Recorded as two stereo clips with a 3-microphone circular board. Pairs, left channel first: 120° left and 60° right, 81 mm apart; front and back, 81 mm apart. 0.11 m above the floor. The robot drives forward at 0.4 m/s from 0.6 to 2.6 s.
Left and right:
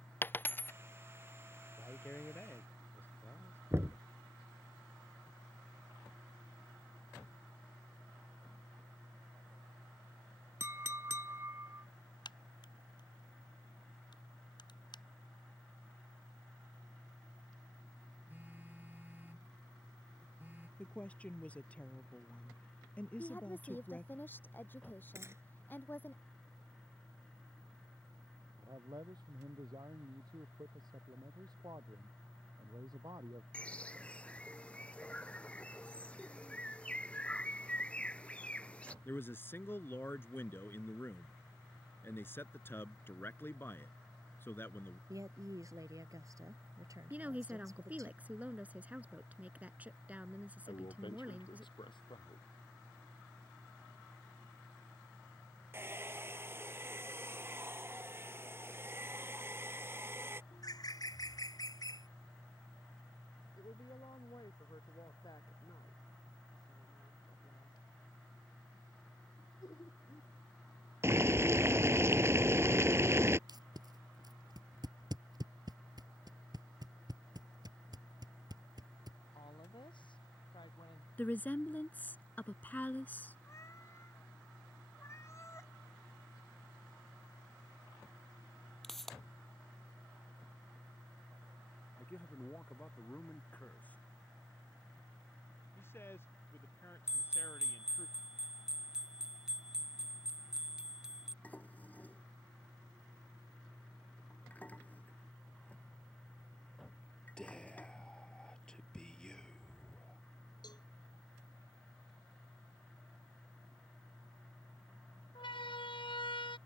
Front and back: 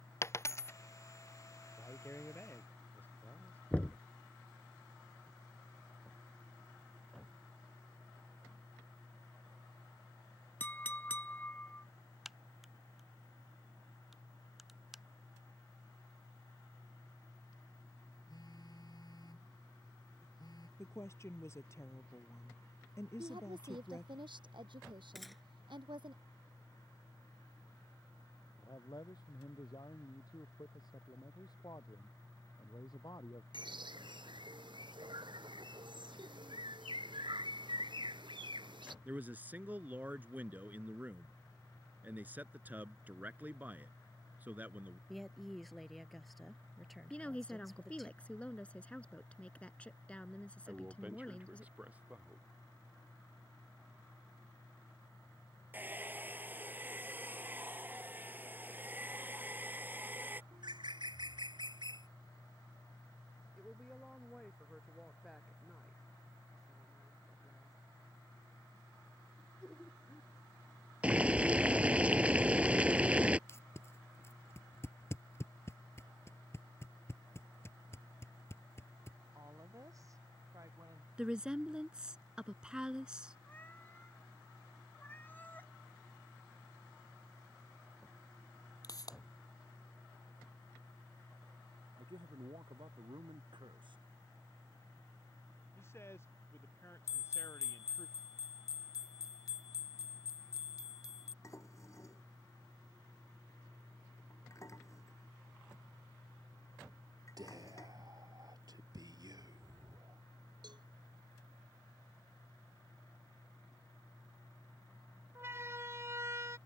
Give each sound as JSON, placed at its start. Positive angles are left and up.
{"t": 0.2, "sound": "a dropped coin", "azimuth_deg": 55}
{"t": 1.8, "sound": "a man speaking", "azimuth_deg": 50}
{"t": 3.7, "sound": "knocking", "azimuth_deg": -60}
{"t": 10.6, "sound": "a clink", "azimuth_deg": -50}
{"t": 12.2, "sound": "a crack", "azimuth_deg": 90}
{"t": 18.3, "sound": "a phone buzzing", "azimuth_deg": 5}
{"t": 20.8, "sound": "a woman speaking", "azimuth_deg": 50}
{"t": 23.2, "sound": "a woman speaking", "azimuth_deg": -175}
{"t": 25.1, "sound": "a gunshot", "azimuth_deg": -90}
{"t": 28.6, "sound": "a man speaking", "azimuth_deg": -30}
{"t": 33.5, "sound": "a bird", "azimuth_deg": -165}
{"t": 39.0, "sound": "a man speaking", "azimuth_deg": 140}
{"t": 45.1, "sound": "a woman speaking", "azimuth_deg": -90}
{"t": 47.1, "sound": "a woman speaking", "azimuth_deg": -40}
{"t": 50.7, "sound": "a man speaking", "azimuth_deg": 105}
{"t": 55.7, "sound": "a hair dryer", "azimuth_deg": -115}
{"t": 60.5, "sound": "a bird", "azimuth_deg": 160}
{"t": 63.6, "sound": "a woman speaking", "azimuth_deg": 90}
{"t": 69.4, "sound": "laughter", "azimuth_deg": 80}
{"t": 71.0, "sound": "boiling", "azimuth_deg": -110}
{"t": 73.5, "sound": "tape being pulled", "azimuth_deg": -50}
{"t": 79.3, "sound": "a woman speaking", "azimuth_deg": 130}
{"t": 81.2, "sound": "a woman speaking", "azimuth_deg": 120}
{"t": 83.5, "sound": "a cat meowing", "azimuth_deg": 65}
{"t": 88.8, "sound": "a pop", "azimuth_deg": 35}
{"t": 92.0, "sound": "a man speaking", "azimuth_deg": -170}
{"t": 95.8, "sound": "a man speaking", "azimuth_deg": 60}
{"t": 97.1, "sound": "a bell", "azimuth_deg": 20}
{"t": 101.4, "sound": "dishes clattering", "azimuth_deg": 50}
{"t": 107.4, "sound": "whispering", "azimuth_deg": -160}
{"t": 110.6, "sound": "a cowbell", "azimuth_deg": 155}
{"t": 115.3, "sound": "a siren", "azimuth_deg": 120}